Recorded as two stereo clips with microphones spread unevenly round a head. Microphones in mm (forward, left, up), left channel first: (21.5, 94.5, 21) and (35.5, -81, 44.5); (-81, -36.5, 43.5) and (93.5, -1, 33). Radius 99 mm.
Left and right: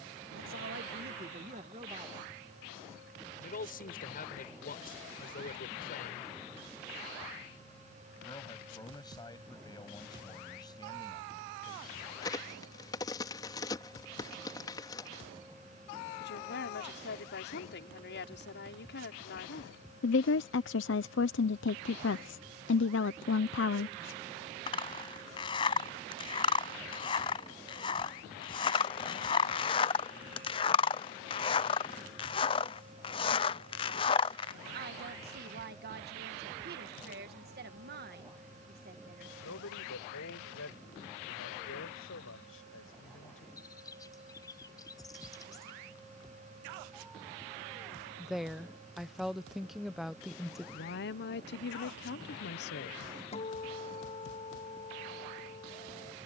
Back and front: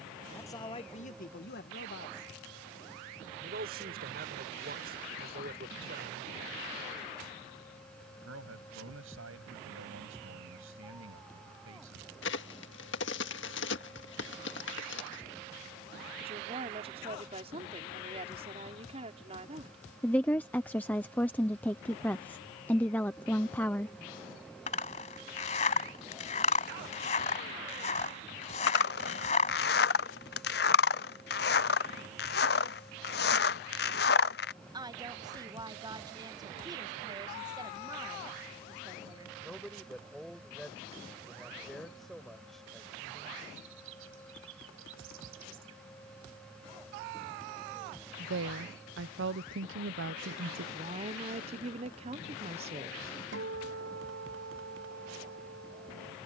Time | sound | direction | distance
0.3 | a man speaking | 90° right | ?
3.4 | a man speaking | 55° left | ?
8.2 | a man speaking | 25° left | ?
12.2 | a crack | 170° left | ?
16.2 | a woman speaking | 70° left | ?
20.0 | a woman speaking | 115° left | ?
24.7 | a zipper | 160° left | ?
28.7 | a zipper | 160° left | ?
34.7 | a woman speaking | 55° right | ?
39.4 | a man speaking | 105° left | ?
43.6 | a bird | 25° left | ?
48.2 | a woman speaking | straight ahead | ?
50.7 | a woman speaking | 70° left | ?
53.3 | a guitar | 40° left | ?